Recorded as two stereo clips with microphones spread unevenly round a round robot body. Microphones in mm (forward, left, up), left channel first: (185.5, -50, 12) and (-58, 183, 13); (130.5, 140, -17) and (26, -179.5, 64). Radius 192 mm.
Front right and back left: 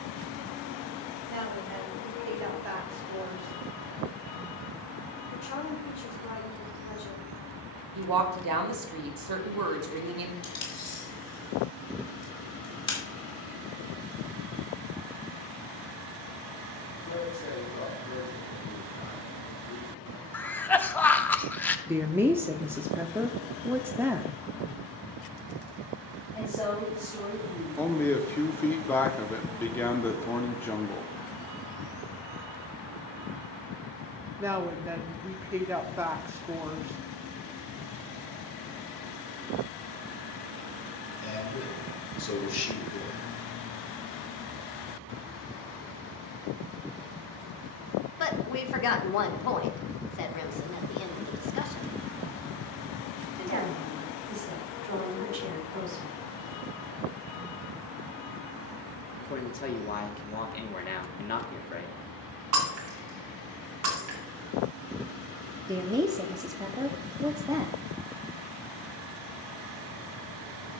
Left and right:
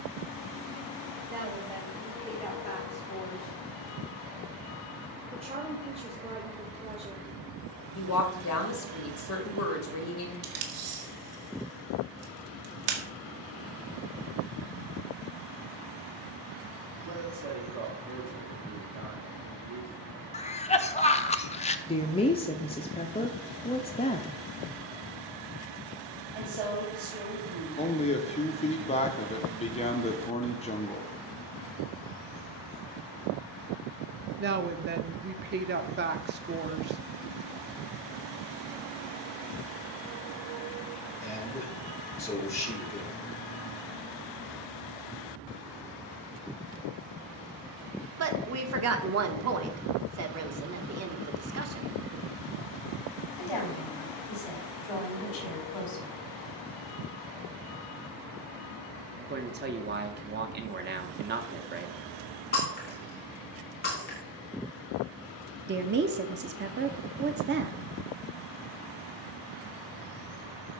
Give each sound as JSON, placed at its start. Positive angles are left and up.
{"t": 1.3, "sound": "a woman speaking", "azimuth_deg": -175, "distance_m": 3.0}
{"t": 5.3, "sound": "a woman speaking", "azimuth_deg": -30, "distance_m": 2.0}
{"t": 8.0, "sound": "a woman speaking", "azimuth_deg": 115, "distance_m": 1.9}
{"t": 10.4, "sound": "tape being pulled", "azimuth_deg": -120, "distance_m": 1.9}
{"t": 17.0, "sound": "a man speaking", "azimuth_deg": -90, "distance_m": 1.9}
{"t": 20.3, "sound": "a cough", "azimuth_deg": 40, "distance_m": 0.9}
{"t": 21.9, "sound": "a woman speaking", "azimuth_deg": 60, "distance_m": 0.7}
{"t": 26.3, "sound": "a woman speaking", "azimuth_deg": -130, "distance_m": 3.5}
{"t": 27.8, "sound": "a man speaking", "azimuth_deg": 35, "distance_m": 1.0}
{"t": 34.4, "sound": "a woman speaking", "azimuth_deg": -155, "distance_m": 0.6}
{"t": 41.2, "sound": "a man speaking", "azimuth_deg": 0, "distance_m": 4.5}
{"t": 48.2, "sound": "a woman speaking", "azimuth_deg": -60, "distance_m": 1.6}
{"t": 53.4, "sound": "a woman speaking", "azimuth_deg": 95, "distance_m": 4.0}
{"t": 59.2, "sound": "a man speaking", "azimuth_deg": -55, "distance_m": 1.1}
{"t": 62.5, "sound": "breaking glass", "azimuth_deg": 140, "distance_m": 3.0}
{"t": 65.7, "sound": "a woman speaking", "azimuth_deg": -160, "distance_m": 0.8}